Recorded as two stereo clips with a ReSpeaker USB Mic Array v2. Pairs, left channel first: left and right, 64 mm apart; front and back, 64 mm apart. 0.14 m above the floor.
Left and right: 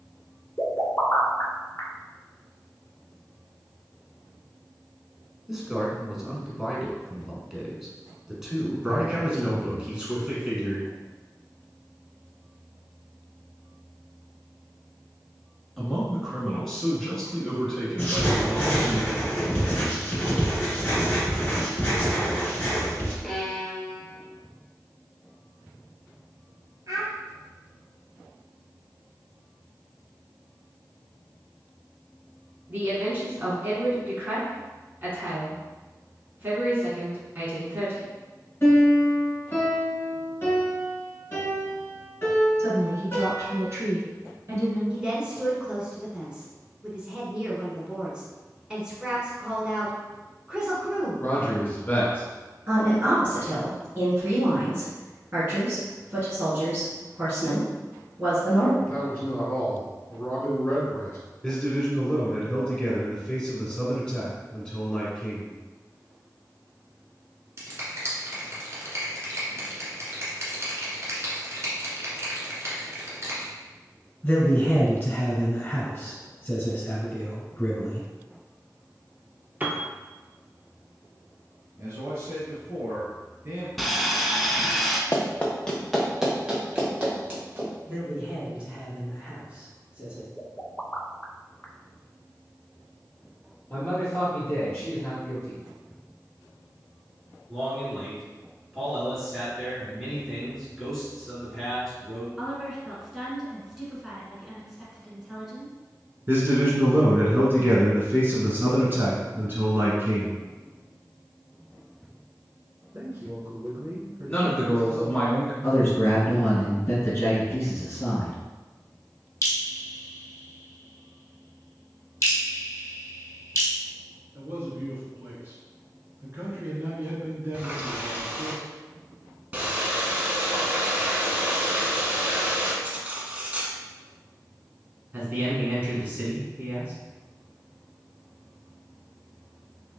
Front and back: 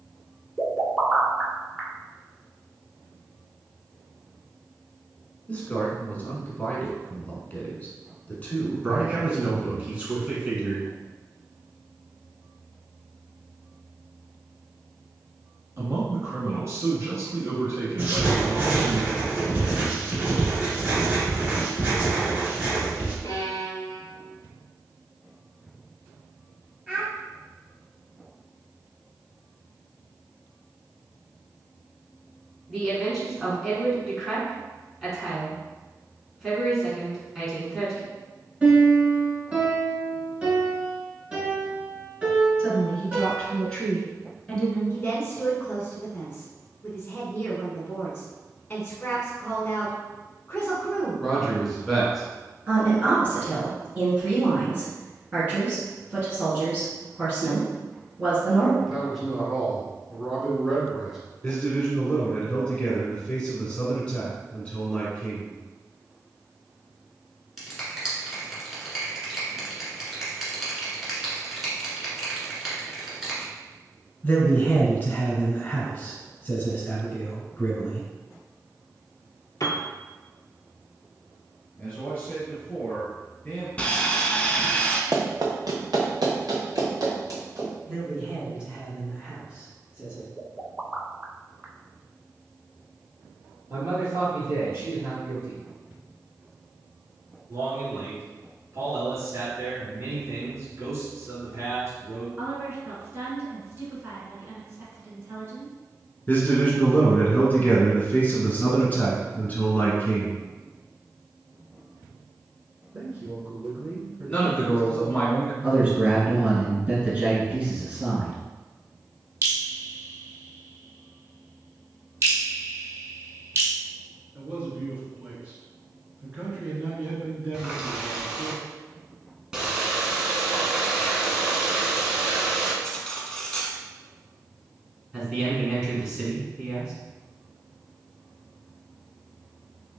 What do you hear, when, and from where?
0.6 s a pop: 105° left, 1.1 m
5.5 s a man speaking: 15° right, 1.1 m
8.8 s a man speaking: 145° right, 1.1 m
15.8 s a man speaking: 170° left, 1.7 m
18.0 s writing: 140° left, 1.8 m
23.2 s a violin: 5° left, 0.9 m
26.9 s a child speaking: 105° right, 2.0 m
32.7 s a woman speaking: 100° right, 1.7 m
38.6 s a piano: 120° left, 1.7 m
42.6 s a woman speaking: 80° right, 1.9 m
44.9 s a woman speaking: 30° right, 1.1 m
51.2 s a man speaking: 85° left, 1.3 m
52.7 s a woman speaking: 130° right, 1.8 m
58.8 s a man speaking: 105° left, 1.6 m
61.4 s a man speaking: 40° left, 1.5 m
67.6 s a finger snap: 95° right, 1.4 m
74.2 s a man speaking: 45° left, 1.8 m
79.6 s a piano: 30° right, 0.6 m
81.8 s a man speaking: 70° right, 1.7 m
83.8 s sawing: 5° left, 0.5 m
85.1 s running footsteps: 145° left, 1.1 m; by 87.7 s 150° right, 2.5 m
87.9 s a man speaking: 140° right, 1.8 m
90.4 s a pop: 115° left, 0.6 m
93.7 s a man speaking: 145° left, 1.9 m
97.5 s a man speaking: straight behind, 1.9 m
102.4 s a woman speaking: straight behind, 1.5 m
106.3 s a man speaking: 50° right, 1.5 m
112.9 s a man speaking: 125° right, 1.9 m
114.3 s a man speaking: 45° left, 1.2 m
115.6 s a man speaking: 120° left, 1.7 m
119.4 s dripping: 135° left, 1.2 m
124.3 s a man speaking: 125° right, 1.6 m
127.5 s a running tap: 115° right, 1.0 m
132.8 s cutlery clinking: 60° right, 0.6 m
135.1 s a man speaking: 115° right, 1.6 m